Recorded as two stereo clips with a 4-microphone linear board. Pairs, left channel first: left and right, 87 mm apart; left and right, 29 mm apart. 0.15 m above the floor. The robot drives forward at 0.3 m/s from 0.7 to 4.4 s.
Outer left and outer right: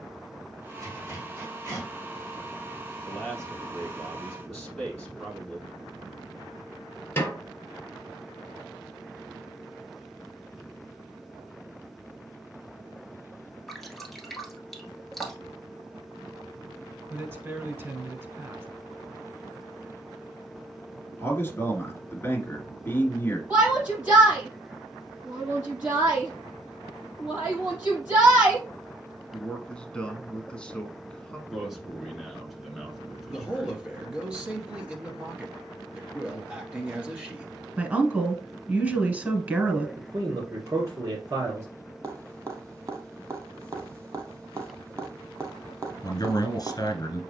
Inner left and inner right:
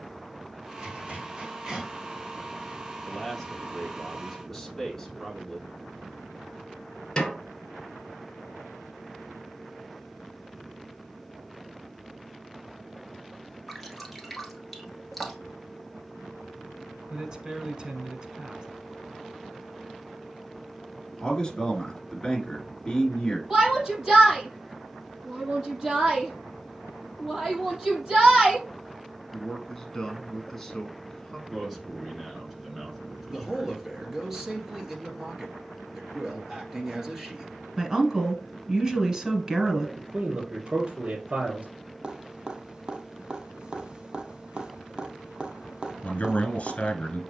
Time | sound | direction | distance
0.8 | a zipper | 30° right (ahead or behind) | 3.5 m
3.0 | a man speaking | 5° left (ahead or behind) | 3 m
7.2 | a snare drum | 25° left (ahead or behind) | 1.4 m
13.7 | dripping | centre (ahead or behind) | 1.0 m
17.1 | a man speaking | 25° right (ahead or behind) | 1.1 m
21.2 | a man speaking | 25° left (ahead or behind) | 2 m
23.5 | a shout | 15° right (ahead or behind) | 3.5 m
29.3 | a man speaking | 10° left (ahead or behind) | 1.2 m
31.5 | a man speaking | 5° right (ahead or behind) | 1.8 m
33.3 | a man speaking | 15° right (ahead or behind) | 2 m
37.8 | a woman speaking | 20° right (ahead or behind) | 1.2 m
40.0 | a man speaking | 35° right (ahead or behind) | 1.7 m
42.0 | dripping | 45° right (ahead or behind) | 0.8 m
46.0 | a man speaking | 50° left (ahead or behind) | 1.5 m